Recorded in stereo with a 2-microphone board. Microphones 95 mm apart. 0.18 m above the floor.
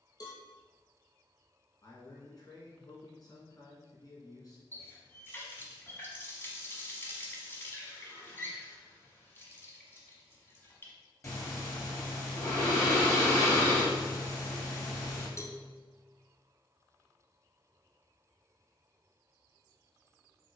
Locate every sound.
0.2 s a cowbell: 45° left (ahead or behind), 1.0 m
1.8 s a man speaking: 45° left (ahead or behind), 1.4 m
4.7 s a running tap: 25° left (ahead or behind), 0.8 m
11.2 s breathing: 35° left (ahead or behind), 1.6 m
15.4 s a cowbell: 35° left (ahead or behind), 0.5 m